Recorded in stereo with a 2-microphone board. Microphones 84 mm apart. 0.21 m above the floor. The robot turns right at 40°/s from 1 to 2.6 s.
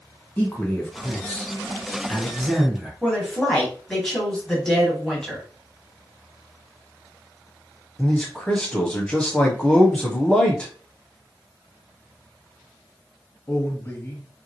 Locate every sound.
0.4 s a man speaking: 20° left (ahead or behind), 1.1 m; by 2.9 s 5° right (ahead or behind), 1.1 m
3.0 s a woman speaking: 10° left (ahead or behind), 1.7 m
8.0 s a man speaking: 10° left (ahead or behind), 1.0 m
13.5 s a man speaking: 25° left (ahead or behind), 1.6 m